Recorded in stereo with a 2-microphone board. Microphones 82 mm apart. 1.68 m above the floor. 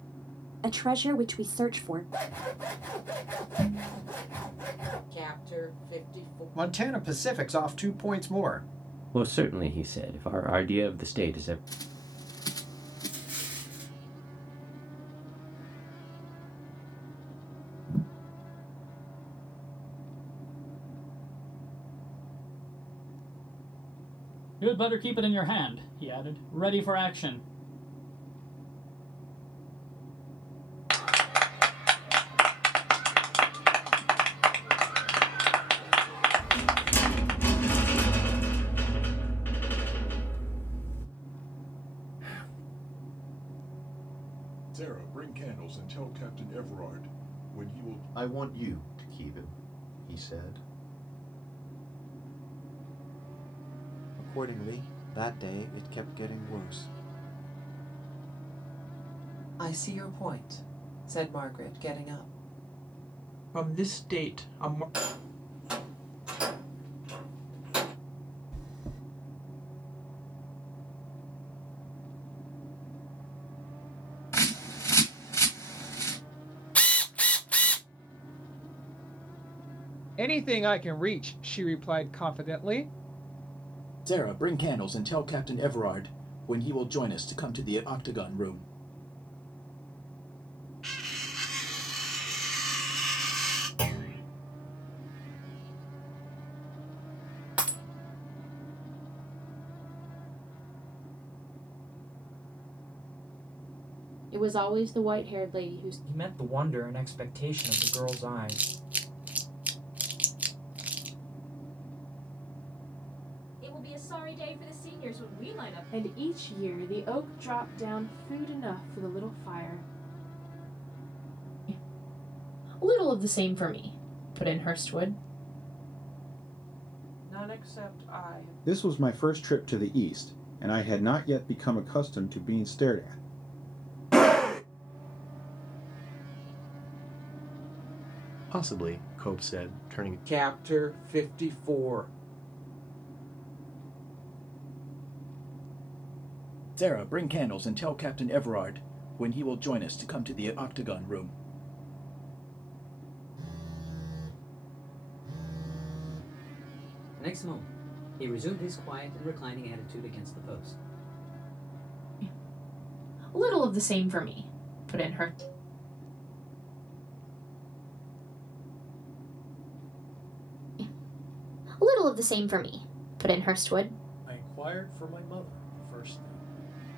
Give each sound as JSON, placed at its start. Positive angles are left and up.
{"t": 0.6, "sound": "a woman speaking", "side_deg": -60, "distance_m": 0.8}
{"t": 2.1, "sound": "scissors", "side_deg": 25, "distance_m": 1.6}
{"t": 5.1, "sound": "a woman speaking", "side_deg": 60, "distance_m": 1.8}
{"t": 6.5, "sound": "a man speaking", "side_deg": 0, "distance_m": 1.2}
{"t": 9.1, "sound": "a man speaking", "side_deg": -25, "distance_m": 0.5}
{"t": 11.7, "sound": "a bird", "side_deg": 50, "distance_m": 0.6}
{"t": 13.1, "sound": "an explosion", "side_deg": -20, "distance_m": 2.0}
{"t": 17.9, "sound": "a thud", "side_deg": 5, "distance_m": 2.5}
{"t": 24.6, "sound": "a man speaking", "side_deg": 75, "distance_m": 1.4}
{"t": 30.9, "sound": "a clap", "side_deg": 10, "distance_m": 1.6}
{"t": 36.4, "sound": "a rattle", "side_deg": 25, "distance_m": 0.7}
{"t": 42.2, "sound": "whispering", "side_deg": 35, "distance_m": 3.0}
{"t": 44.7, "sound": "a man speaking", "side_deg": 0, "distance_m": 1.6}
{"t": 48.1, "sound": "a man speaking", "side_deg": 60, "distance_m": 1.7}
{"t": 54.2, "sound": "a man speaking", "side_deg": 75, "distance_m": 0.7}
{"t": 59.6, "sound": "a woman speaking", "side_deg": 55, "distance_m": 1.6}
{"t": 63.5, "sound": "a woman speaking", "side_deg": 15, "distance_m": 1.9}
{"t": 64.9, "sound": "a rattle", "side_deg": -10, "distance_m": 1.4}
{"t": 68.5, "sound": "chewing", "side_deg": 0, "distance_m": 1.7}
{"t": 74.3, "sound": "a bird", "side_deg": 35, "distance_m": 1.9}
{"t": 76.8, "sound": "a drill", "side_deg": 20, "distance_m": 0.5}
{"t": 80.2, "sound": "a woman speaking", "side_deg": 15, "distance_m": 0.6}
{"t": 84.1, "sound": "a man speaking", "side_deg": 65, "distance_m": 1.0}
{"t": 90.8, "sound": "cutlery clinking", "side_deg": 5, "distance_m": 1.0}
{"t": 93.8, "sound": "a clunk", "side_deg": 25, "distance_m": 3.5}
{"t": 97.6, "sound": "breaking glass", "side_deg": -15, "distance_m": 2.0}
{"t": 104.3, "sound": "a woman speaking", "side_deg": -90, "distance_m": 0.6}
{"t": 106.1, "sound": "a man speaking", "side_deg": -30, "distance_m": 2.5}
{"t": 107.6, "sound": "chewing", "side_deg": -20, "distance_m": 0.6}
{"t": 113.6, "sound": "a woman speaking", "side_deg": 35, "distance_m": 2.5}
{"t": 115.9, "sound": "a woman speaking", "side_deg": 20, "distance_m": 1.3}
{"t": 121.7, "sound": "a woman speaking", "side_deg": 85, "distance_m": 1.4}
{"t": 127.2, "sound": "a woman speaking", "side_deg": 50, "distance_m": 3.0}
{"t": 128.7, "sound": "a man speaking", "side_deg": 60, "distance_m": 0.5}
{"t": 134.1, "sound": "a scream", "side_deg": 10, "distance_m": 0.6}
{"t": 138.5, "sound": "a man speaking", "side_deg": 15, "distance_m": 0.6}
{"t": 140.3, "sound": "a woman speaking", "side_deg": -35, "distance_m": 1.7}
{"t": 146.8, "sound": "a man speaking", "side_deg": 20, "distance_m": 0.7}
{"t": 153.4, "sound": "a phone buzzing", "side_deg": -55, "distance_m": 1.0}
{"t": 157.2, "sound": "a man speaking", "side_deg": 25, "distance_m": 1.7}
{"t": 162.2, "sound": "a woman speaking", "side_deg": 30, "distance_m": 2.5}
{"t": 165.4, "sound": "a cowbell", "side_deg": 50, "distance_m": 3.5}
{"t": 170.8, "sound": "a woman speaking", "side_deg": -60, "distance_m": 1.0}
{"t": 174.3, "sound": "a man speaking", "side_deg": 75, "distance_m": 1.3}